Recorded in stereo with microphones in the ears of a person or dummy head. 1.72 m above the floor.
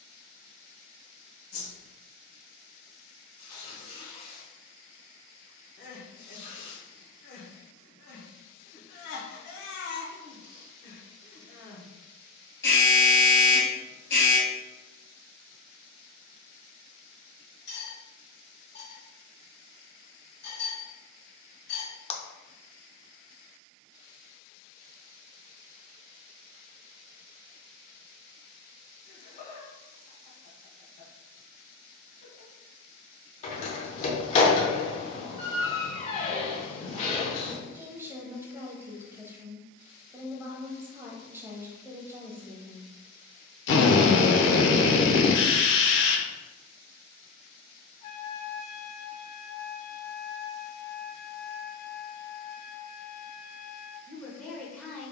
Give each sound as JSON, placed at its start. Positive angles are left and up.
{"t": 1.5, "sound": "a whoosh", "side_deg": 50, "distance_m": 0.8}
{"t": 3.4, "sound": "tearing paper", "side_deg": 35, "distance_m": 1.4}
{"t": 5.8, "sound": "crying", "side_deg": 60, "distance_m": 0.8}
{"t": 12.6, "sound": "an alarm", "side_deg": 15, "distance_m": 1.4}
{"t": 17.7, "sound": "cutlery clinking", "side_deg": 60, "distance_m": 1.9}
{"t": 22.1, "sound": "a clap", "side_deg": 40, "distance_m": 0.5}
{"t": 29.1, "sound": "laughter", "side_deg": 45, "distance_m": 1.5}
{"t": 33.4, "sound": "a door slam", "side_deg": 35, "distance_m": 0.9}
{"t": 37.6, "sound": "a woman speaking", "side_deg": -20, "distance_m": 0.8}
{"t": 43.7, "sound": "a drill", "side_deg": 70, "distance_m": 0.7}
{"t": 48.0, "sound": "a trumpet", "side_deg": 40, "distance_m": 0.7}
{"t": 54.1, "sound": "a woman speaking", "side_deg": 5, "distance_m": 1.2}